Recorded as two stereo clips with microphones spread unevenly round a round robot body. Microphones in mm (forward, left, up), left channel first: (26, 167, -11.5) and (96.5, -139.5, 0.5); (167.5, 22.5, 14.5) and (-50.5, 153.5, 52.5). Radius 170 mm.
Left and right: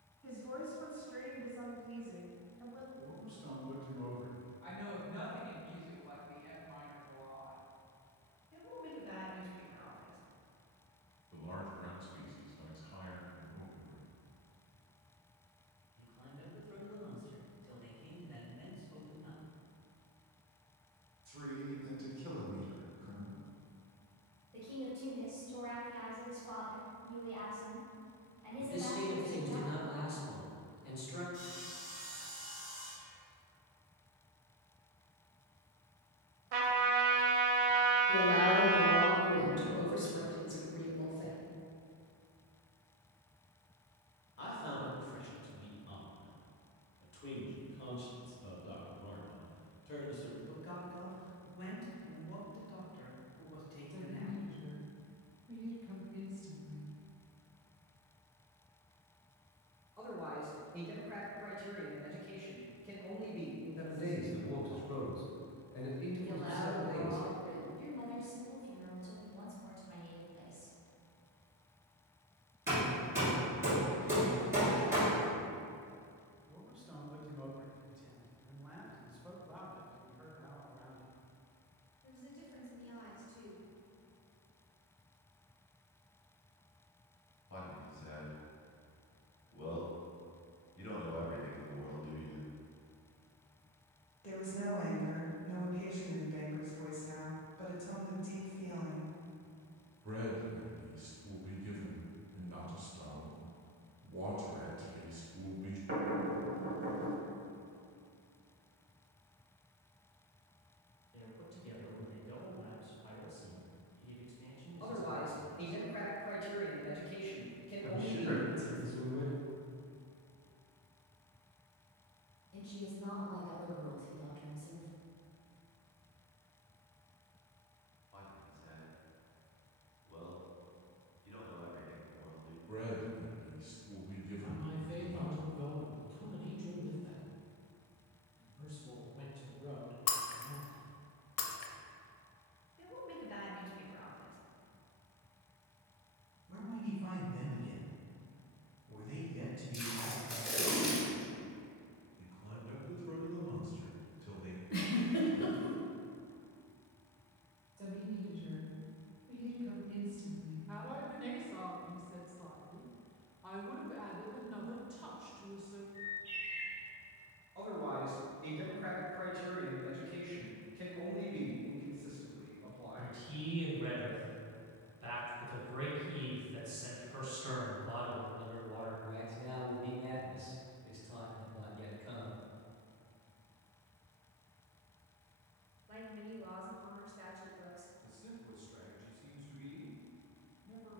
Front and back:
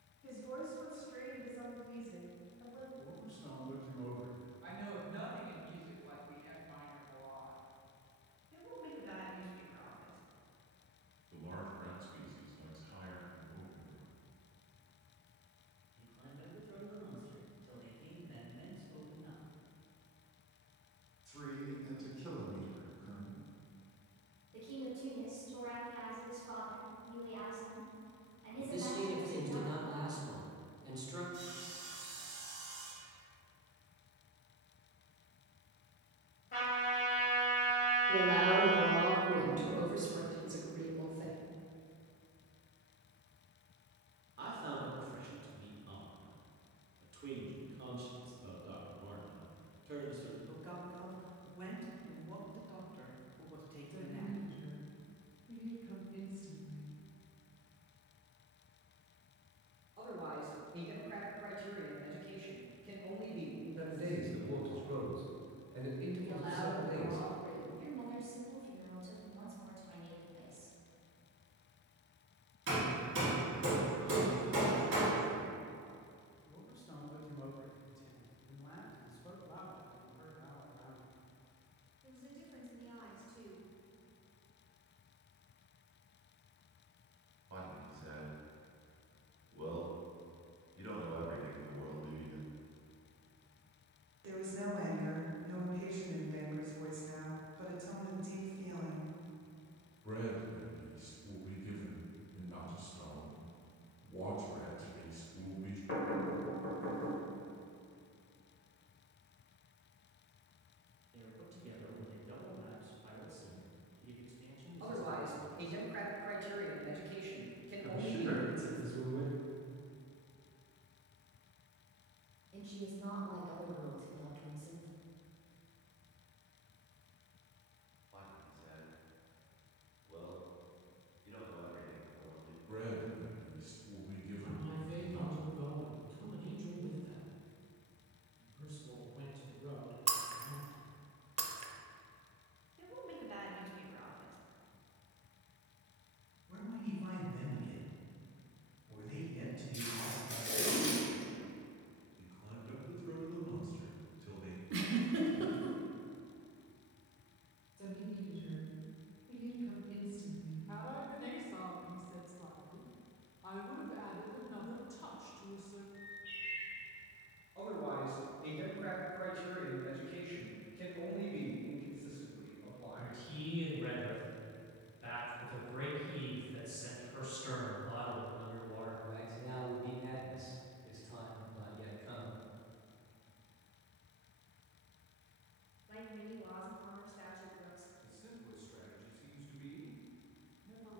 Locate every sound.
0.2 s a woman speaking: 20° left, 1.8 m
3.0 s a man speaking: 60° right, 1.1 m
4.6 s a woman speaking: 175° left, 1.6 m
8.5 s a woman speaking: 165° left, 1.4 m
11.3 s a man speaking: 145° left, 0.9 m
16.0 s a man speaking: 165° left, 1.6 m
21.2 s a man speaking: 105° right, 1.2 m
24.5 s a woman speaking: straight behind, 1.4 m
28.6 s a man speaking: 70° left, 0.9 m
31.3 s sawing: 165° left, 0.9 m
36.5 s a trumpet: 90° right, 0.6 m
38.1 s a woman speaking: 100° left, 1.3 m
44.4 s a man speaking: 115° left, 0.9 m
50.5 s a man speaking: 60° left, 1.1 m
53.9 s a woman speaking: straight ahead, 1.4 m
60.0 s a man speaking: 155° right, 0.8 m
63.8 s a man speaking: 135° left, 1.2 m
66.2 s a woman speaking: 60° right, 1.5 m
67.8 s a woman speaking: 100° left, 1.2 m
72.7 s hammering: 160° right, 1.5 m
76.5 s a man speaking: 10° left, 0.8 m
82.0 s a woman speaking: 85° left, 1.4 m
87.5 s a man speaking: 130° left, 1.3 m
94.2 s a woman speaking: 155° left, 1.0 m
100.0 s a man speaking: 95° right, 1.3 m
105.9 s knocking: 35° right, 1.5 m
111.1 s a man speaking: 110° left, 1.0 m
114.8 s a man speaking: 155° left, 0.9 m
117.8 s a man speaking: 125° left, 1.1 m
122.5 s a woman speaking: 65° left, 1.4 m
128.1 s a man speaking: 35° left, 1.7 m
132.7 s a man speaking: 150° right, 1.4 m
134.4 s a man speaking: 155° left, 1.8 m
140.1 s breaking glass: 80° left, 0.5 m
142.8 s a woman speaking: 95° left, 0.8 m
146.5 s a man speaking: 115° right, 1.7 m
149.7 s tape being pulled: 15° left, 1.5 m
152.2 s a man speaking: 135° left, 1.1 m
154.7 s a giggle: 145° left, 0.6 m
157.8 s a woman speaking: 20° right, 1.7 m
160.7 s a woman speaking: 10° left, 0.8 m
165.9 s a bird: 45° right, 1.5 m
167.6 s a man speaking: 135° right, 1.2 m
173.0 s a man speaking: 60° right, 1.5 m
179.0 s a man speaking: 135° right, 1.1 m
185.9 s a woman speaking: 20° right, 1.0 m
188.0 s a man speaking: 95° right, 1.0 m